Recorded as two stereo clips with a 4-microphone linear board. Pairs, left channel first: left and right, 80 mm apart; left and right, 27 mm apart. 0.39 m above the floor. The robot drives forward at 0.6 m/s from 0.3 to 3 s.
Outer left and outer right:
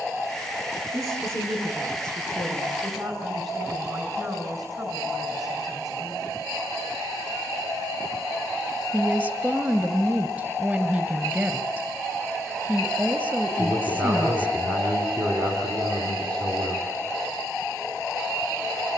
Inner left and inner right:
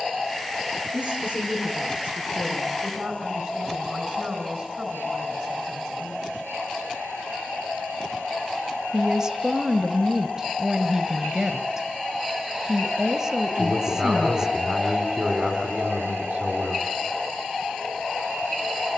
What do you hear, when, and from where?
0.9 s a woman speaking: 45° right (ahead or behind), 6.5 m; by 2.7 s 40° right (ahead or behind), 7.5 m
2.8 s a woman speaking: 55° right (ahead or behind), 4 m
8.9 s a woman speaking: 25° right (ahead or behind), 1.9 m
13.6 s a man speaking: 70° right (ahead or behind), 3.5 m